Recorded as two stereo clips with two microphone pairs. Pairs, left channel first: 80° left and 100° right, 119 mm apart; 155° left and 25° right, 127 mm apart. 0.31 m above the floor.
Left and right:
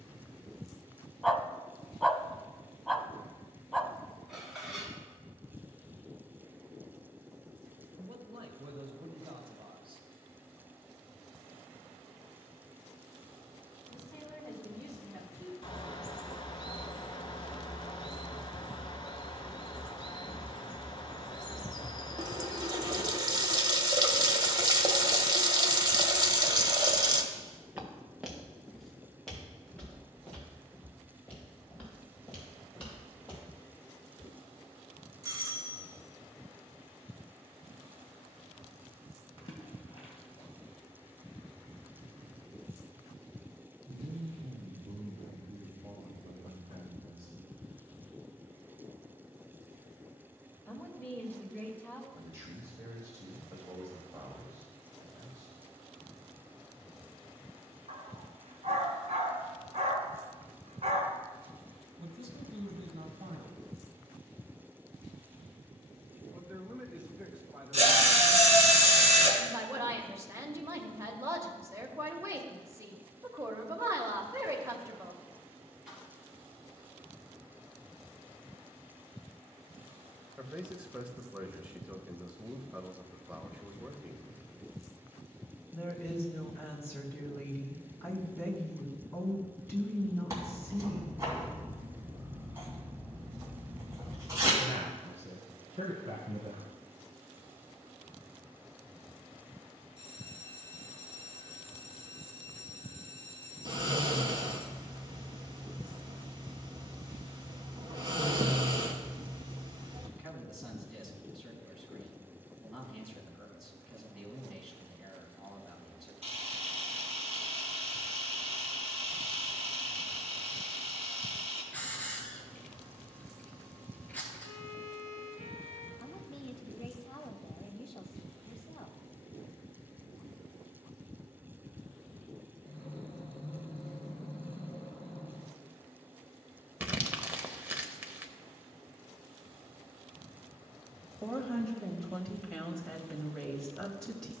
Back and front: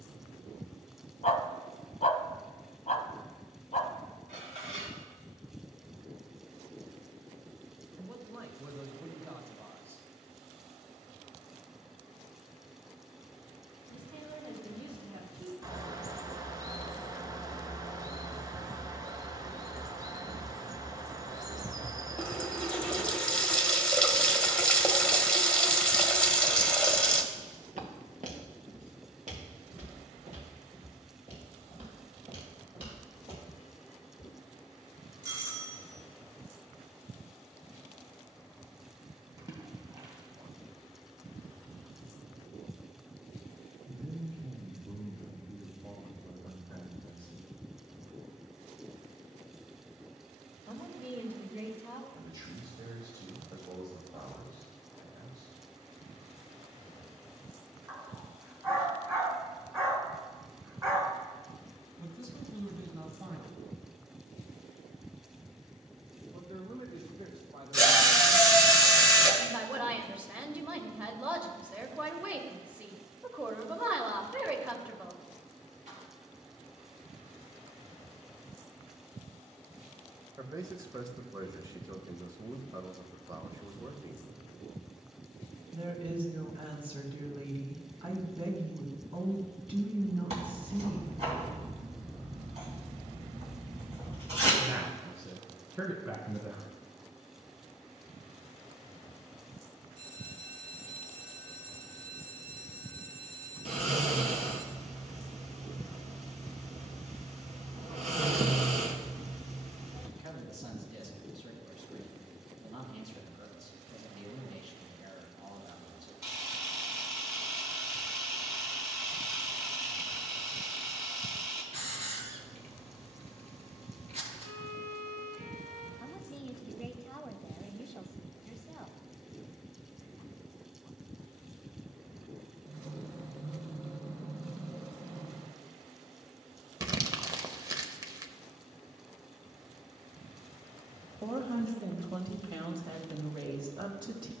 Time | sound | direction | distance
1.2 | a dog barking | 170° left | 0.8 m
4.3 | dishes clattering | 15° right | 2 m
8.0 | a man speaking | 85° right | 1.7 m
13.9 | a woman speaking | 20° left | 2.5 m
15.6 | a bird | 35° left | 0.6 m
22.2 | a running tap | 125° right | 0.9 m
27.3 | footsteps | 40° right | 1.4 m
33.5 | a drawer | 150° left | 1.0 m
35.2 | a doorbell | 55° right | 1.8 m
39.4 | a splash | 40° left | 1.8 m
43.9 | a man speaking | 60° right | 2 m
50.7 | a woman speaking | 25° left | 1.4 m
52.1 | a man speaking | 50° right | 1.5 m
57.9 | a dog barking | 90° right | 1.5 m
62.0 | a man speaking | 85° right | 2.5 m
66.3 | a man speaking | 20° right | 1.4 m
67.7 | a drill | 85° right | 2 m
69.4 | a woman speaking | 85° right | 1.0 m
75.8 | keys jangling | 15° right | 4.5 m
80.4 | a man speaking | 35° right | 0.9 m
85.7 | a woman speaking | 15° left | 2.5 m
90.3 | tearing paper | 40° right | 3 m
94.6 | a man speaking | 95° right | 2.5 m
100.0 | a bell | 70° right | 2.5 m
103.7 | snoring | 45° right | 1.4 m
110.2 | a man speaking | 10° right | 3 m
116.2 | a camera shutter | 85° right | 2.5 m
121.7 | a hiss | 5° left | 1.7 m
124.4 | a violin | 40° right | 4.5 m
126.0 | a woman speaking | 65° left | 1.3 m
132.7 | breathing | 40° left | 1.5 m
136.8 | crumpling | 40° right | 0.7 m
141.2 | a woman speaking | straight ahead | 1.9 m